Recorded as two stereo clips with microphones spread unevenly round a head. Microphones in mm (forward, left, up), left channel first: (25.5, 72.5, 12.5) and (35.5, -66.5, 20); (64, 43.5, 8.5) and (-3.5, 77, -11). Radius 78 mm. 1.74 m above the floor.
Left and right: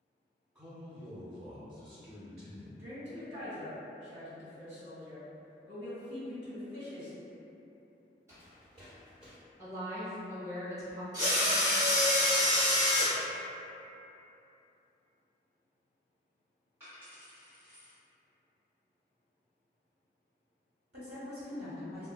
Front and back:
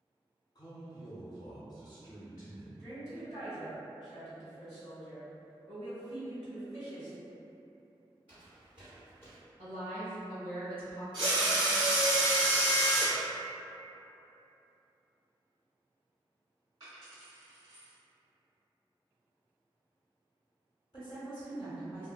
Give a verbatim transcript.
Call your claws a string tin. Drink to it, Kaiser, shouted the first soldier, or we'll feed you to the fishes. Alive, aware of its popularity. But Zeb was conducted by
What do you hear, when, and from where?
0.6 s a man speaking: 20° right, 0.8 m; by 2.7 s 90° right, 1.2 m
2.8 s a woman speaking: 105° right, 1.7 m
8.3 s footsteps: 125° right, 1.9 m; by 9.4 s 110° right, 2 m
9.6 s a woman speaking: 155° right, 1.5 m
11.1 s a drill: 150° right, 0.7 m
16.8 s a dropped coin: 155° right, 1.4 m
20.9 s a woman speaking: 80° right, 1.2 m